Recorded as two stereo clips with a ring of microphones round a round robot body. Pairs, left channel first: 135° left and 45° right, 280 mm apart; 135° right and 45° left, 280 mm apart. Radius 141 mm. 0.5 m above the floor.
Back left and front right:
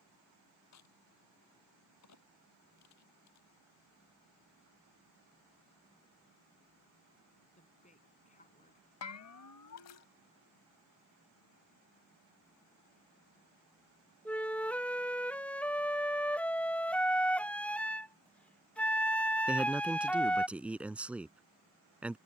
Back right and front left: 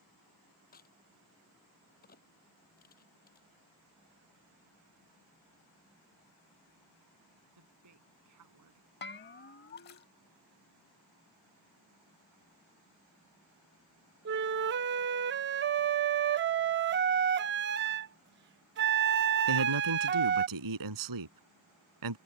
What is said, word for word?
They had nothing to do but to eat and sleep, and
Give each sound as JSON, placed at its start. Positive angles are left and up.
{"t": 0.7, "sound": "a crack", "azimuth_deg": 165}
{"t": 7.5, "sound": "a woman speaking", "azimuth_deg": 70}
{"t": 9.0, "sound": "a bell", "azimuth_deg": 170}
{"t": 14.2, "sound": "a flute", "azimuth_deg": 55}
{"t": 19.5, "sound": "a man speaking", "azimuth_deg": 40}